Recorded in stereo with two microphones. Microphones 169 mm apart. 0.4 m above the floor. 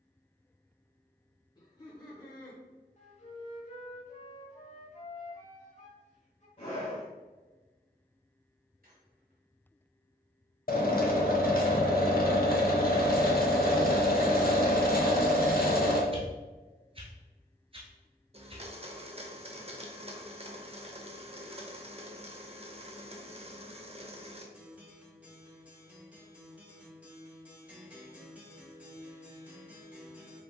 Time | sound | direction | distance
1.6 | laughter | 25° left (ahead or behind) | 1.4 m
3.0 | a flute | 45° left (ahead or behind) | 1.0 m
6.6 | a scream | 40° left (ahead or behind) | 1.6 m
8.8 | a squeak | 60° right (ahead or behind) | 1.6 m
10.7 | a drill | 60° left (ahead or behind) | 0.9 m
16.1 | a whoosh | 35° right (ahead or behind) | 1.1 m
18.3 | a blender | 35° right (ahead or behind) | 0.7 m
24.5 | a guitar | 10° right (ahead or behind) | 1.2 m